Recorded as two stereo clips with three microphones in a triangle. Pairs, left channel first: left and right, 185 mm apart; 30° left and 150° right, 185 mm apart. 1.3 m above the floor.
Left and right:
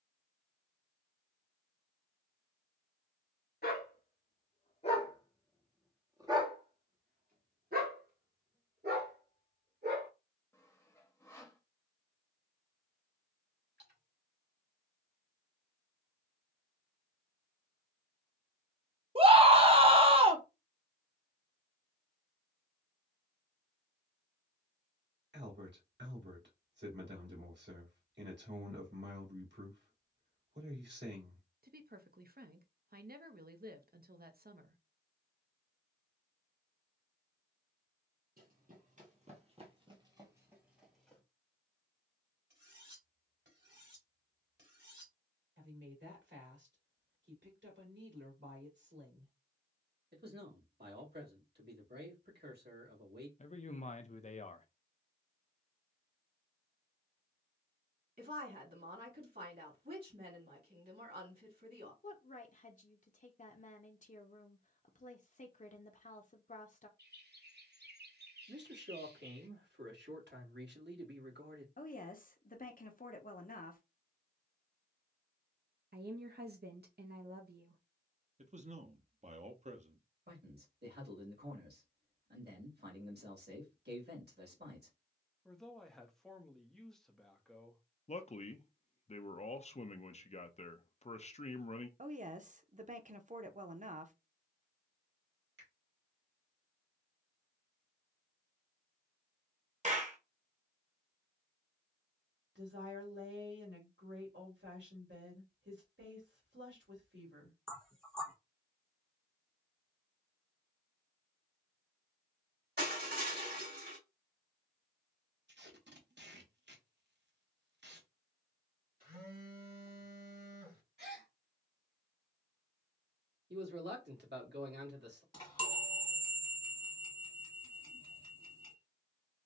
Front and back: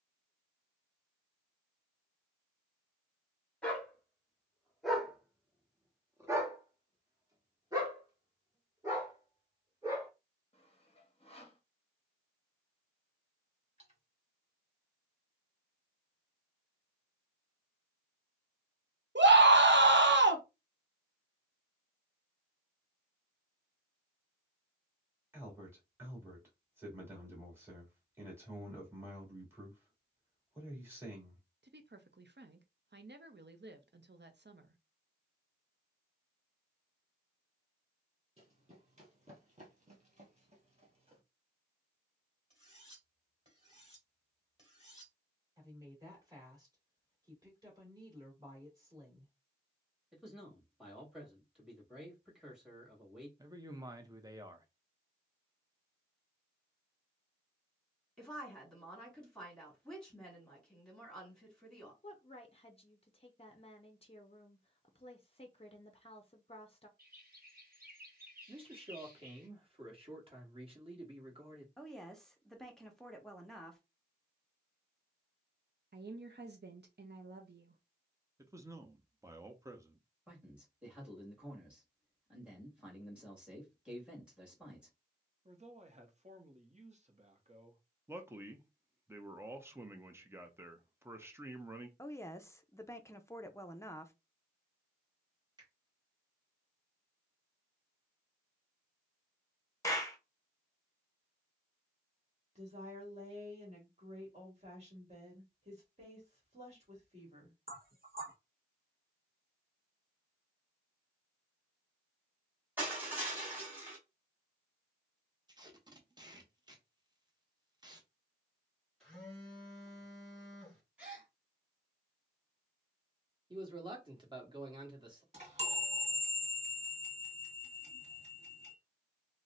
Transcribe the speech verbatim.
Albert, Albert, said Madame de Morcerf, in a tone of mild reproof, what are you saying? To be perfectly frank, I never really lived until that summer. Having made that fast, he picked up a needler by its sling. It was known by all present to be the brave precursor of a weight. Never you mind who they are. If I had them on, I could find out which men in my kingdom are unfit for the office. What right had you to take that man into your room, a place sacred in the palace of Graustark? Mister Shaw came, for a short time recently, to be regarded. Oh yes, the bank can afford it well enough. I am your husband, and I love you. It was known by all present. Frightened, they huddled in the corners, and then, finding themselves safe, gave vent to their spite. For though I had formerly used tobacco... Luckily, they were all swimming when she got there, for a stream running... Oh yes, the bank can afford it well enough. Desire lay in a great old-fashioned bed, his face flushed with fever. He was reluctant about going onto the...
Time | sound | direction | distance
3.6 | a dog barking | 110° left | 1.4 m
10.5 | sawing | 30° left | 0.7 m
13.8 | a splash | 95° right | 1.6 m
19.1 | a scream | 150° right | 0.8 m
25.3 | a man speaking | 70° right | 2 m
31.6 | a woman speaking | 125° right | 0.6 m
38.4 | running footsteps | 105° right | 2 m
42.5 | cutlery clinking | 85° right | 2.5 m
45.6 | a woman speaking | 80° right | 2 m
50.1 | a man speaking | 65° right | 2.0 m
53.4 | a man speaking | 145° left | 0.5 m
58.2 | a woman speaking | 55° right | 2 m
62.0 | a woman speaking | 70° left | 0.5 m
67.0 | a bird | 115° right | 0.8 m
68.5 | a man speaking | 90° right | 1.2 m
71.8 | a woman speaking | 115° left | 0.8 m
75.9 | a woman speaking | 120° right | 0.5 m
78.4 | a man speaking | 85° right | 0.6 m
80.3 | a man speaking | 65° right | 1.8 m
85.5 | a man speaking | straight behind | 0.7 m
88.1 | a man speaking | 135° left | 0.5 m
92.0 | a woman speaking | 45° right | 0.6 m
95.6 | a finger snap | 80° right | 1.6 m
99.8 | a clap | 45° right | 0.8 m
102.5 | a woman speaking | 100° right | 1.6 m
107.7 | knocking | 175° left | 0.9 m
112.8 | crushing | 70° right | 2.5 m
115.5 | tape being pulled | 80° right | 0.7 m
119.0 | a phone buzzing | 55° right | 1.8 m
121.0 | a gasp | 70° right | 2 m
123.5 | a man speaking | 85° right | 1.3 m
125.3 | a chime | 155° left | 1.6 m